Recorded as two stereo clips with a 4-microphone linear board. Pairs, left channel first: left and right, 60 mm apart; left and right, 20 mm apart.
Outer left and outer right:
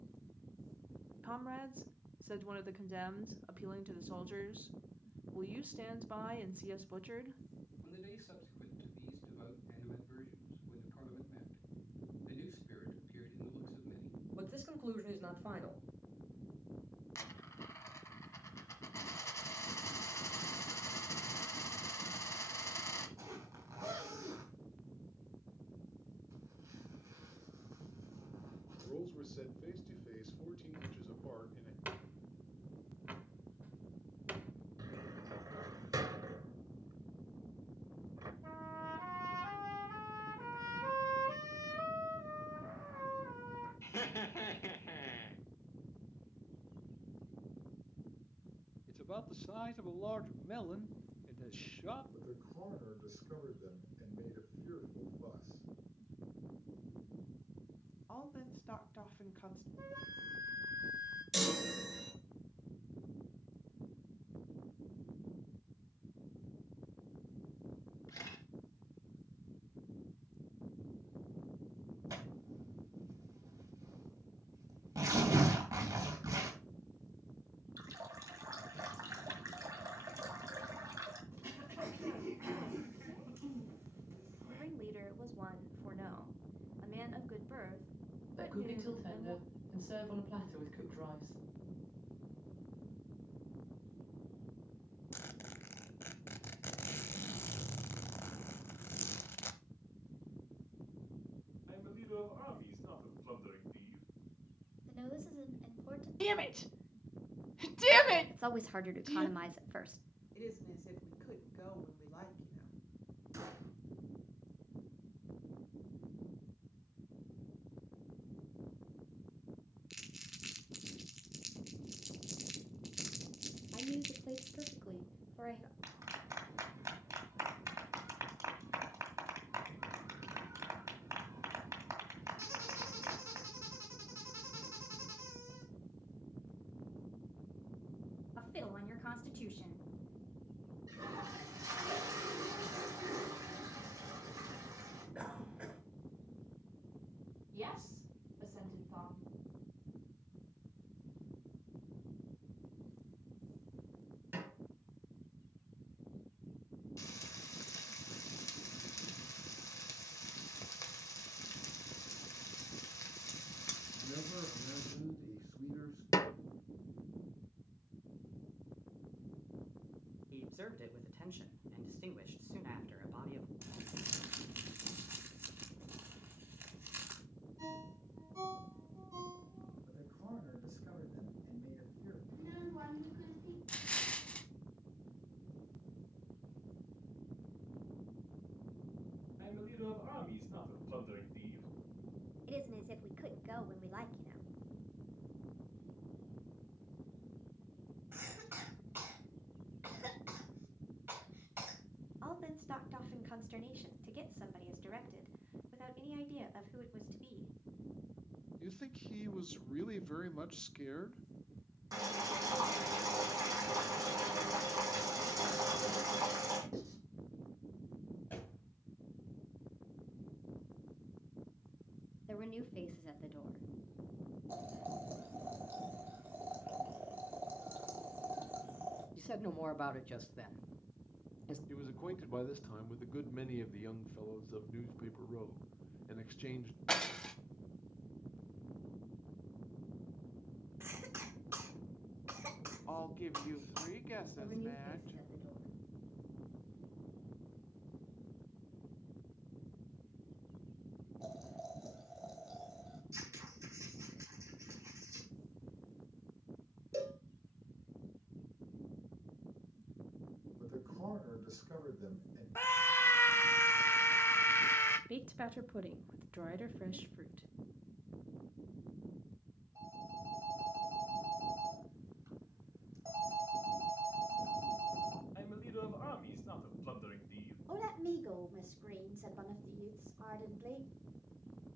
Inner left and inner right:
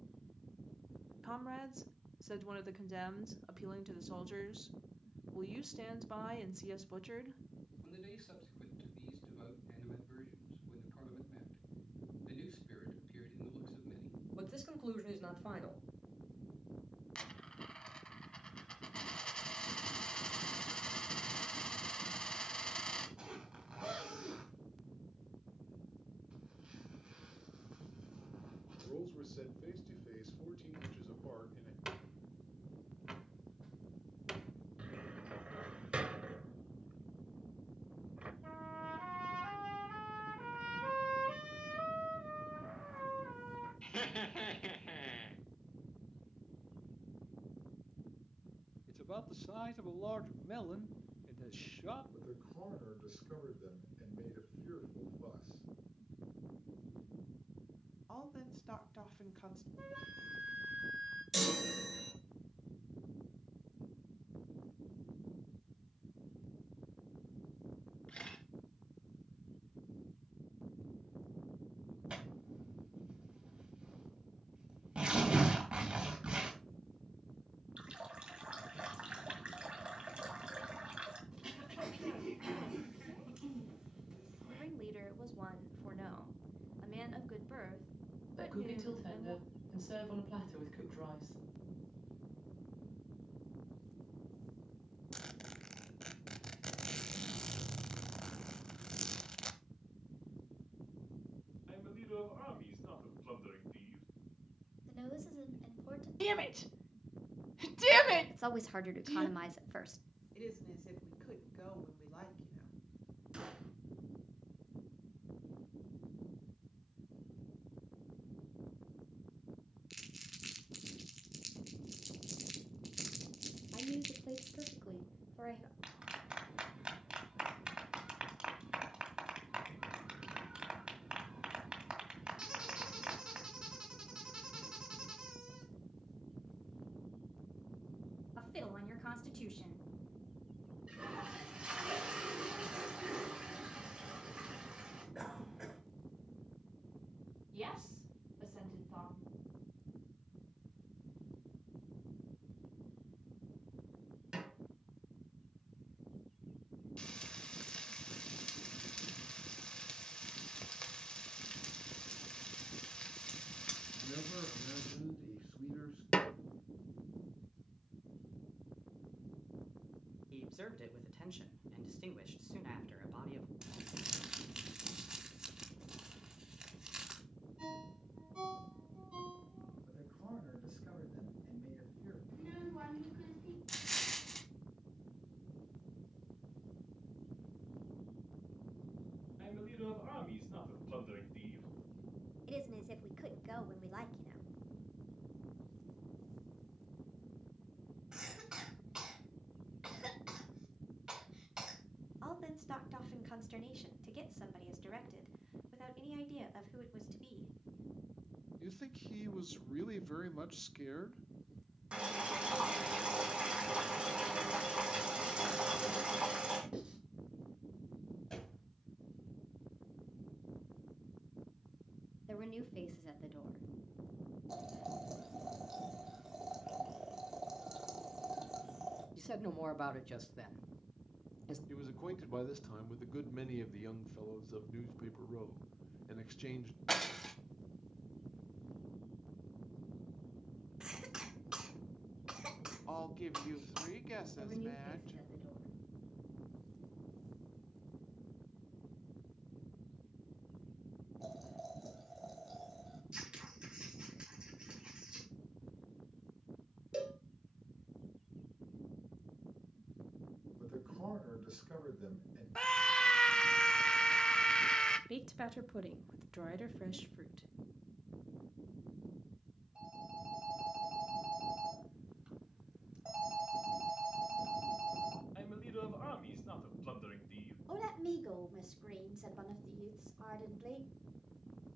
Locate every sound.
1.2 s a woman speaking: 25° right (ahead or behind), 0.7 m
7.8 s a man speaking: 50° left (ahead or behind), 4 m
14.3 s a man speaking: 35° right (ahead or behind), 1.9 m
17.1 s a dropped coin: 55° left (ahead or behind), 1.3 m
23.2 s a zipper: 60° right (ahead or behind), 3 m
28.8 s a man speaking: 15° left (ahead or behind), 1.9 m
30.7 s a cupboard door: 30° right (ahead or behind), 0.8 m
34.8 s a cupboard door: 80° right, 0.6 m
38.4 s a trumpet: 75° right (ahead or behind), 6 m
43.8 s laughter: 50° left (ahead or behind), 1.0 m
48.9 s a man speaking: 15° left (ahead or behind), 0.6 m
52.1 s a man speaking: 75° right (ahead or behind), 6 m
58.1 s a woman speaking: 25° left (ahead or behind), 1.0 m
59.8 s a flute: 60° right (ahead or behind), 3 m
61.3 s a chime: 5° right (ahead or behind), 1.9 m
68.1 s a camera shutter: 75° left (ahead or behind), 2.5 m
72.1 s tearing paper: 70° right (ahead or behind), 2.5 m
77.8 s a running tap: 70° right (ahead or behind), 2 m
81.3 s throat clearing: 50° right (ahead or behind), 3.5 m
84.5 s a woman speaking: 40° right (ahead or behind), 0.9 m
88.4 s a woman speaking: 35° right (ahead or behind), 3.5 m
95.1 s a zipper: 40° left (ahead or behind), 0.6 m
101.7 s a man speaking: 80° right, 5 m
104.9 s a woman speaking: 20° right (ahead or behind), 2.0 m
106.2 s a shout: 10° left (ahead or behind), 0.8 m
108.3 s a woman speaking: 20° right (ahead or behind), 0.6 m
110.3 s a woman speaking: 55° left (ahead or behind), 2.5 m
113.3 s a gunshot: 55° right (ahead or behind), 1.4 m
119.9 s crumpling: 5° right (ahead or behind), 1.2 m
123.7 s a woman speaking: 5° left (ahead or behind), 0.7 m
125.8 s a clap: 65° right (ahead or behind), 2.5 m
132.4 s a squeak: 50° right (ahead or behind), 4 m
138.4 s a woman speaking: 30° left (ahead or behind), 1.3 m
140.9 s a toilet flushing: 75° right (ahead or behind), 5 m
145.2 s a cough: 20° right (ahead or behind), 3 m
147.5 s a woman speaking: 55° right (ahead or behind), 4 m
154.3 s a snare drum: 40° right (ahead or behind), 3.5 m
157.0 s frying: 60° left (ahead or behind), 1.4 m
163.9 s a man speaking: 75° right (ahead or behind), 5 m
166.1 s a snare drum: 70° left (ahead or behind), 0.5 m
170.3 s a man speaking: 40° right (ahead or behind), 1.7 m
173.6 s crumpling: 40° right (ahead or behind), 1.7 m
177.6 s a ringtone: 60° right (ahead or behind), 4 m
179.8 s a man speaking: 65° right (ahead or behind), 4.5 m
182.3 s a child speaking: 80° right, 4 m
183.7 s an explosion: 20° left (ahead or behind), 0.5 m
189.4 s a man speaking: 60° right (ahead or behind), 5.5 m
192.5 s a woman speaking: 30° right (ahead or behind), 0.8 m
198.1 s a cough: 40° right (ahead or behind), 3.5 m
202.2 s a woman speaking: 30° right (ahead or behind), 1.5 m
208.6 s a man speaking: 15° left (ahead or behind), 0.6 m
211.9 s boiling: 85° right, 4 m
216.7 s writing: 70° right (ahead or behind), 3.5 m
218.3 s a door slam: 30° left (ahead or behind), 2 m
222.3 s a woman speaking: 20° left (ahead or behind), 0.8 m
224.5 s boiling: 35° right (ahead or behind), 1.4 m
229.2 s a man speaking: 20° left (ahead or behind), 0.8 m
231.7 s a man speaking: 25° left (ahead or behind), 0.9 m
236.9 s breaking glass: 15° left (ahead or behind), 0.9 m
240.8 s a cough: 45° right (ahead or behind), 1.2 m
242.9 s a woman speaking: 35° left (ahead or behind), 0.7 m
244.4 s a woman speaking: 65° right (ahead or behind), 4.5 m
251.2 s boiling: 10° right (ahead or behind), 3 m
253.1 s scissors: 60° right (ahead or behind), 5 m
256.9 s a cowbell: 60° right (ahead or behind), 2.5 m
260.6 s a man speaking: 75° right (ahead or behind), 3.5 m
262.6 s a scream: 45° left (ahead or behind), 0.9 m
265.1 s a woman speaking: 25° right (ahead or behind), 0.8 m
269.8 s a phone ringing: 65° right (ahead or behind), 6 m
275.4 s a man speaking: 55° left (ahead or behind), 2 m
277.7 s a woman speaking: 40° right (ahead or behind), 1.3 m